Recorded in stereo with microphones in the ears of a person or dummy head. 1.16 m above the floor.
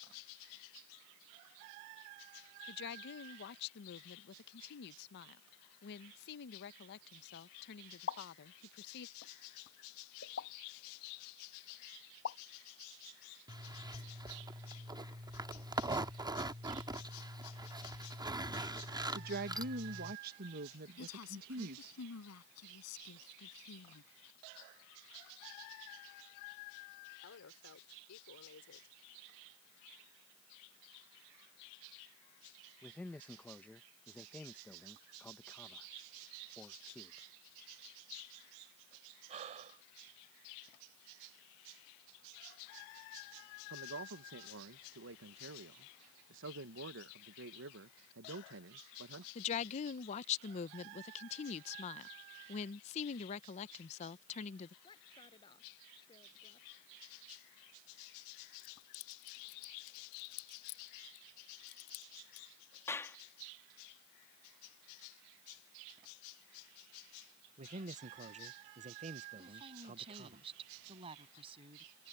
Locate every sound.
2.7 s a woman speaking: 60° left (ahead or behind)
8.1 s a pop: 70° left (ahead or behind)
13.5 s a zipper: 20° right (ahead or behind)
19.1 s a woman speaking: 55° right (ahead or behind)
21.0 s a woman speaking: 85° left
27.2 s a woman speaking: 75° left (ahead or behind)
32.8 s a man speaking: 5° left (ahead or behind)
39.3 s breathing: 35° right (ahead or behind)
43.7 s a man speaking: 65° right (ahead or behind)
49.4 s a woman speaking: 35° left (ahead or behind)
54.8 s a woman speaking: 25° left (ahead or behind)
58.6 s keys jangling: 65° left (ahead or behind)
62.9 s a clap: 15° left (ahead or behind)
67.6 s a man speaking: 35° right (ahead or behind)
69.4 s a woman speaking: 30° right (ahead or behind)